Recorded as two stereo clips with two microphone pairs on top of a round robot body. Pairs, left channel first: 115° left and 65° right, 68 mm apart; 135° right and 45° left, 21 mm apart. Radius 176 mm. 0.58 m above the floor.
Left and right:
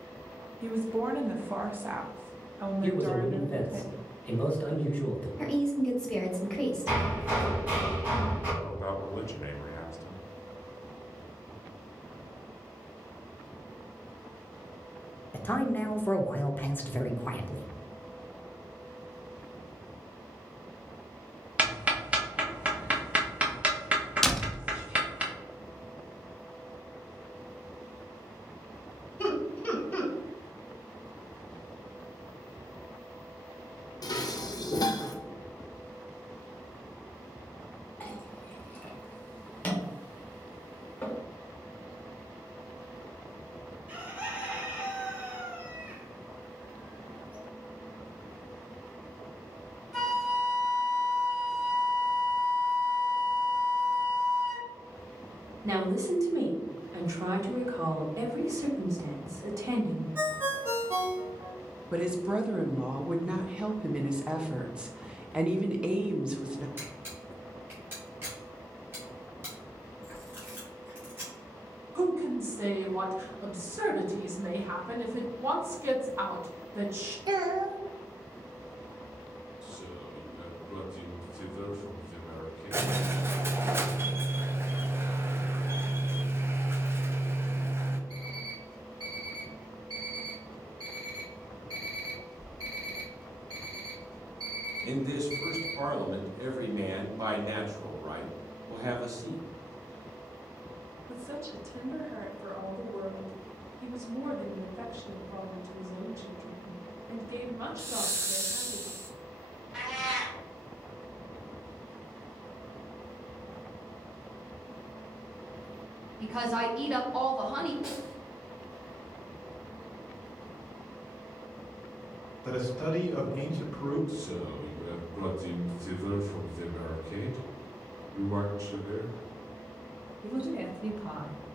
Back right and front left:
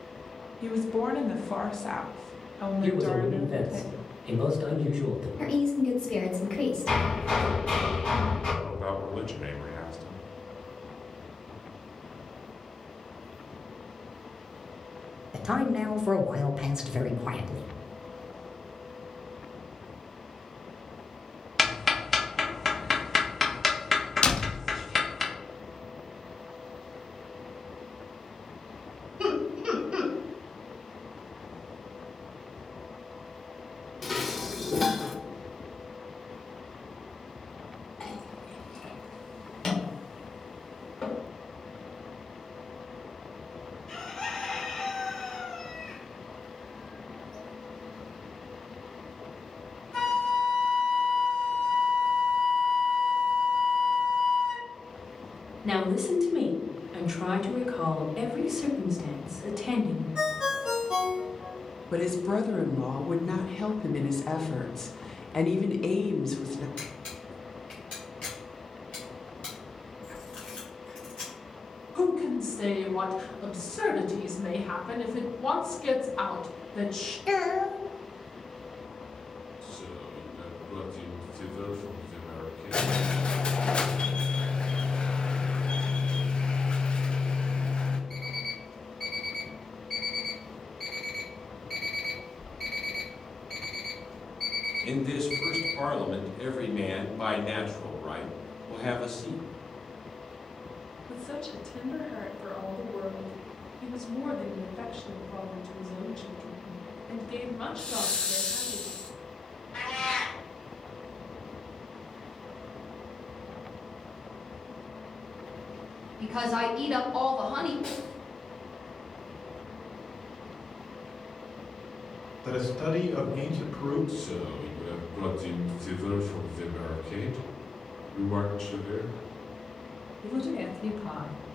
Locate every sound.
0.6 s a woman speaking: 95° right, 0.7 m
2.8 s a man speaking: 55° left, 1.3 m
5.4 s a woman speaking: 165° right, 1.4 m
6.9 s hammering: 130° right, 1.4 m
8.6 s a man speaking: 155° left, 0.8 m
15.3 s a man speaking: 70° left, 0.7 m
21.6 s ticking: 75° right, 1.1 m
24.2 s a door slam: 160° right, 0.6 m
29.2 s laughter: 50° left, 1.3 m
34.0 s dishes clattering: 135° left, 0.6 m
38.0 s a clink: straight behind, 1.0 m
43.9 s a bird: 110° right, 1.3 m
49.9 s a flute: 155° right, 1.5 m
55.6 s a woman speaking: 40° right, 1.3 m
60.1 s a ringtone: 10° right, 0.9 m
61.9 s a woman speaking: 115° right, 0.8 m
66.8 s a camera shutter: 125° right, 0.6 m
72.0 s a woman speaking: 95° right, 1.2 m
77.3 s a child speaking: 65° right, 0.7 m
79.6 s a man speaking: 140° right, 1.9 m
82.7 s a squeak: 115° right, 0.6 m
88.1 s an alarm clock: 75° right, 1.9 m
94.8 s a man speaking: 80° right, 1.1 m
101.1 s a woman speaking: 95° right, 1.7 m
107.8 s a hiss: 115° right, 0.7 m
109.7 s a cat meowing: 145° right, 0.9 m
116.2 s a woman speaking: 5° left, 0.9 m
117.8 s a snare drum: 145° right, 2.0 m
122.4 s a man speaking: 170° right, 1.8 m
124.1 s a man speaking: 90° right, 1.9 m
130.2 s a woman speaking: 45° right, 1.0 m